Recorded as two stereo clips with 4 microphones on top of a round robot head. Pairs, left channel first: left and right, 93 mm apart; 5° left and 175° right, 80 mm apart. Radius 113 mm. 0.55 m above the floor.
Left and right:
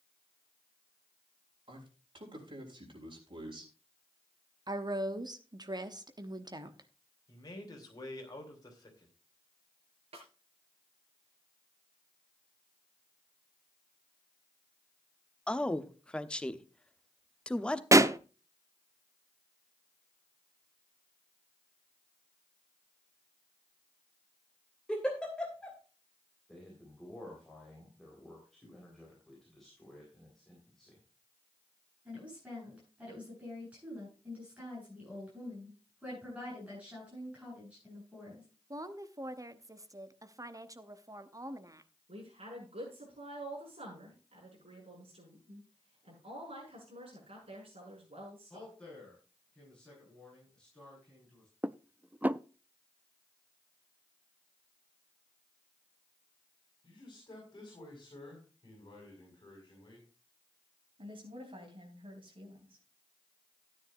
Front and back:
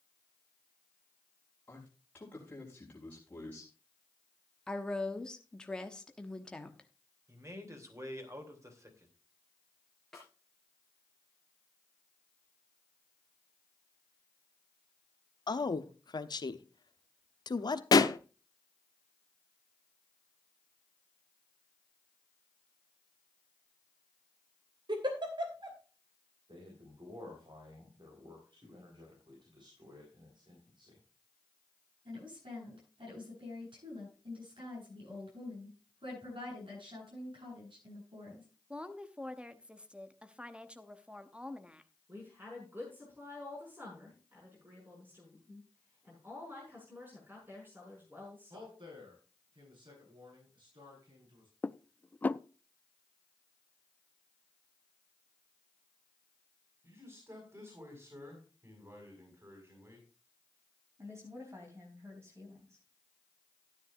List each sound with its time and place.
1.7 s a man speaking: 70° right, 3.5 m
4.7 s a woman speaking: 75° right, 1.2 m
7.3 s a man speaking: 135° left, 3 m
10.1 s a snare drum: 85° right, 3.5 m
15.5 s a woman speaking: 10° left, 1.0 m
17.9 s a pop: 35° right, 0.6 m
24.9 s a giggle: 170° left, 3 m
26.5 s a man speaking: 175° left, 4 m
32.0 s a woman speaking: 170° right, 9.5 m
38.7 s a woman speaking: 105° right, 1.0 m
42.1 s a woman speaking: 110° right, 6.5 m
48.5 s a man speaking: 170° left, 9 m
51.6 s dishes clattering: 35° right, 0.5 m
56.8 s a man speaking: 140° left, 5 m
61.0 s a woman speaking: 115° right, 3.5 m